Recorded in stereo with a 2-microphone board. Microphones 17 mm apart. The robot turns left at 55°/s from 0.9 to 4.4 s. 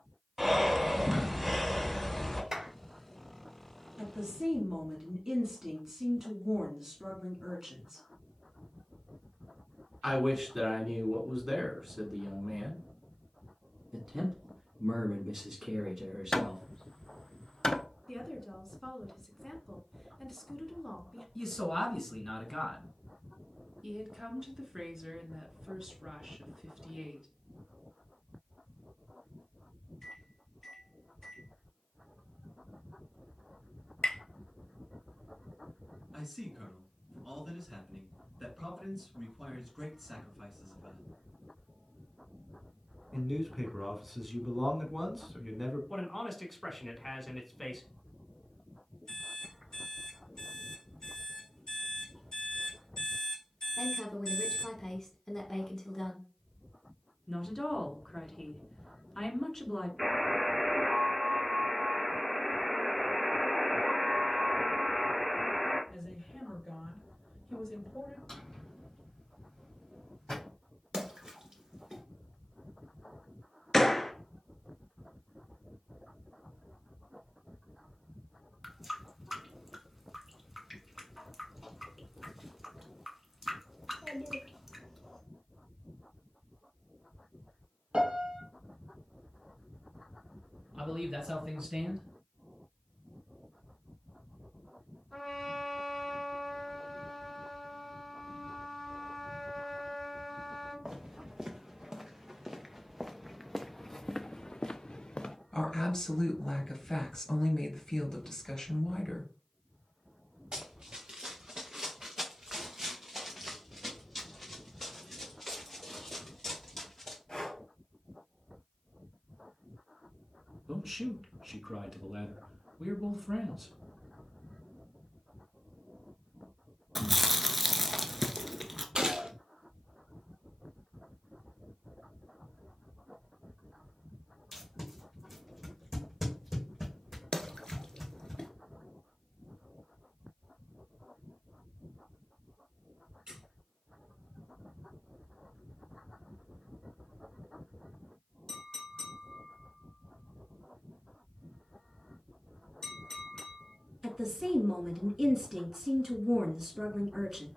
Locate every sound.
0.4 s breathing: 15° right (ahead or behind), 1.5 m; by 2.4 s 15° left (ahead or behind), 1.5 m
2.5 s a clap: 55° right (ahead or behind), 3 m; by 2.7 s 60° right (ahead or behind), 3 m
4.0 s a woman speaking: 35° right (ahead or behind), 1.5 m
10.0 s a man speaking: 25° right (ahead or behind), 1.5 m
13.9 s a man speaking: 25° right (ahead or behind), 1.5 m
16.3 s hammering: 40° left (ahead or behind), 0.5 m
18.1 s a woman speaking: 5° left (ahead or behind), 1.3 m
21.4 s a man speaking: 25° left (ahead or behind), 1.7 m
23.8 s a woman speaking: 40° right (ahead or behind), 1.7 m
30.0 s a microwave: 20° left (ahead or behind), 2.5 m
34.0 s tapping: 75° left (ahead or behind), 0.7 m
36.1 s a man speaking: 10° right (ahead or behind), 2 m
43.1 s a man speaking: centre (ahead or behind), 1.0 m
45.9 s a man speaking: 10° left (ahead or behind), 1.0 m
49.1 s an alarm clock: 40° left (ahead or behind), 3.5 m
53.8 s a woman speaking: 20° left (ahead or behind), 1.0 m
57.3 s a woman speaking: 20° left (ahead or behind), 1.4 m
60.0 s a buzzer: 15° right (ahead or behind), 2 m
65.9 s a woman speaking: 25° left (ahead or behind), 2.5 m
68.3 s a drawer: 40° left (ahead or behind), 2.5 m
70.9 s a splash: 50° right (ahead or behind), 1.8 m
73.7 s a gunshot: 20° left (ahead or behind), 0.7 m
78.6 s a running tap: 15° right (ahead or behind), 1.1 m
83.8 s a child speaking: 5° left (ahead or behind), 3.5 m
87.9 s a piano: 75° right (ahead or behind), 2.0 m
90.7 s a man speaking: 60° right (ahead or behind), 2.5 m
95.1 s a trumpet: 5° left (ahead or behind), 1.7 m
100.8 s footsteps: 35° right (ahead or behind), 2.0 m; by 105.4 s 80° left, 0.8 m
105.5 s a woman speaking: 35° left (ahead or behind), 2.5 m
110.5 s running footsteps: 70° right (ahead or behind), 1.2 m; by 117.2 s 10° left (ahead or behind), 4 m
117.3 s breathing: 40° left (ahead or behind), 2 m
120.7 s a man speaking: 20° right (ahead or behind), 1.2 m
127.0 s chewing: 10° right (ahead or behind), 0.7 m
128.9 s a gunshot: 65° right (ahead or behind), 0.8 m
134.5 s tape being pulled: 15° right (ahead or behind), 2.5 m
137.3 s a splash: 45° left (ahead or behind), 0.7 m
143.3 s a squeak: 50° right (ahead or behind), 2.5 m
148.5 s a clink: 25° left (ahead or behind), 3 m
154.0 s a woman speaking: 20° right (ahead or behind), 2 m